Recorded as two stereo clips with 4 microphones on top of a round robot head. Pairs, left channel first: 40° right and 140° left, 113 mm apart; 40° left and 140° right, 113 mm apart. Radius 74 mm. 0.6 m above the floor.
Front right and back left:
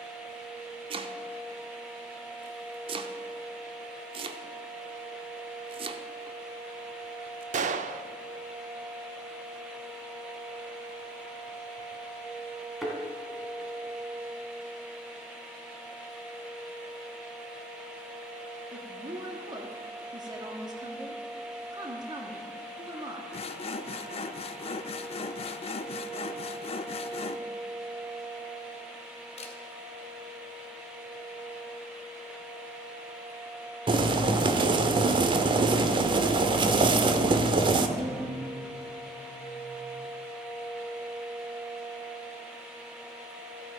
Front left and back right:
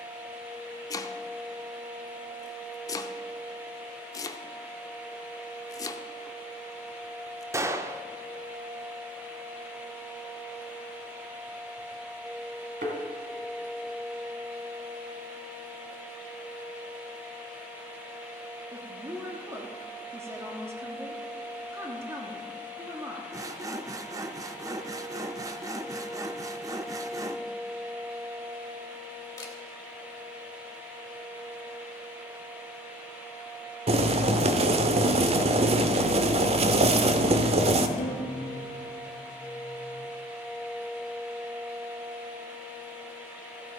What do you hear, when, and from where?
0.9 s chopping: 100° left, 0.7 m
7.5 s a gunshot: 155° left, 0.6 m
12.8 s a thud: 130° right, 2.5 m
18.7 s a woman speaking: 165° left, 1.5 m
23.3 s sawing: 75° right, 0.5 m
29.4 s a camera shutter: 25° right, 1.8 m
33.9 s boiling: 175° right, 0.9 m
38.0 s a guitar: 80° left, 2 m